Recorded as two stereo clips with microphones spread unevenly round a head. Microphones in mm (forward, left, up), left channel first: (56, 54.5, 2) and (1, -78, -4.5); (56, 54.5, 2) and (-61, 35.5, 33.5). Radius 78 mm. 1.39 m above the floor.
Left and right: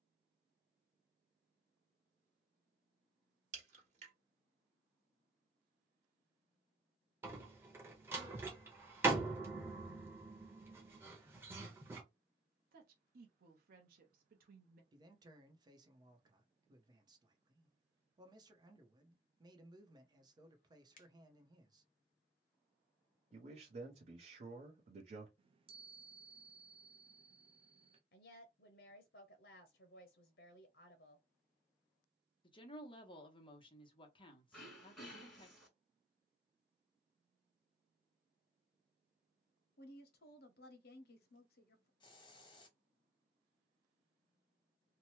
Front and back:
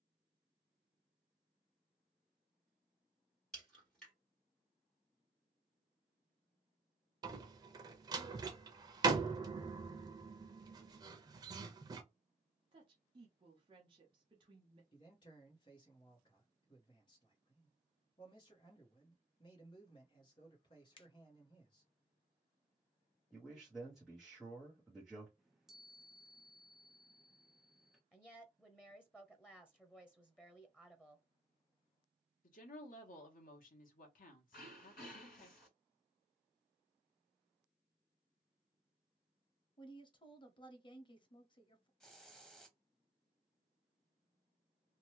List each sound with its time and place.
3.5 s a crack: 85° right, 1.4 m
7.2 s a door slam: 175° left, 0.6 m
12.7 s a woman speaking: 110° right, 0.8 m
14.9 s a man speaking: 50° right, 0.9 m
21.0 s a finger snap: 60° left, 0.9 m
23.3 s a man speaking: 80° right, 0.9 m
25.4 s a chime: 75° right, 0.6 m
28.1 s a woman speaking: 80° left, 0.6 m
32.4 s a woman speaking: 10° left, 1.0 m
34.5 s throat clearing: 15° right, 1.9 m
39.8 s a woman speaking: 55° left, 1.0 m
42.0 s a hiss: 110° left, 0.7 m